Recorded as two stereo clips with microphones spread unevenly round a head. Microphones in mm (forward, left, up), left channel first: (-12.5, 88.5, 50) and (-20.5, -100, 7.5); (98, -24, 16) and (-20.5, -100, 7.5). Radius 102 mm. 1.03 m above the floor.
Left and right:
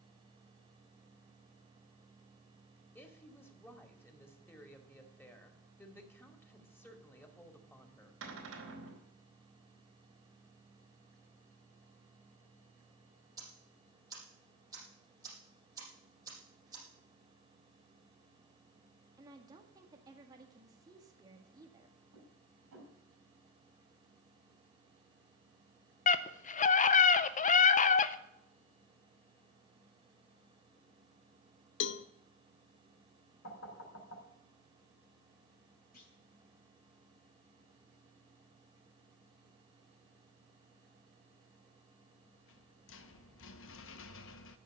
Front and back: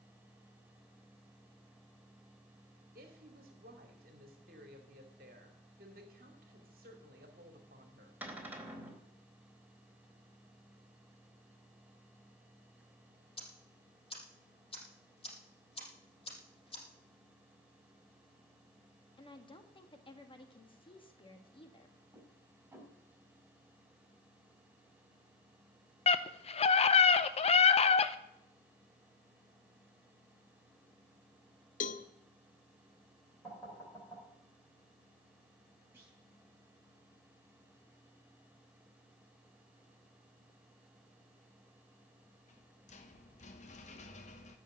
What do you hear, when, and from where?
3.0 s a woman speaking: 165° left, 2 m
8.2 s a cupboard door: 70° right, 4 m
13.4 s ticking: 15° right, 5 m
19.2 s a woman speaking: 25° right, 1.7 m
22.1 s dishes clattering: 70° right, 6.5 m
26.1 s a scream: 40° left, 0.6 m
31.8 s a cowbell: 75° left, 0.6 m
33.4 s knocking: 110° left, 4.5 m
35.9 s a clunk: 130° left, 3 m
42.2 s a rattle: 75° left, 1.0 m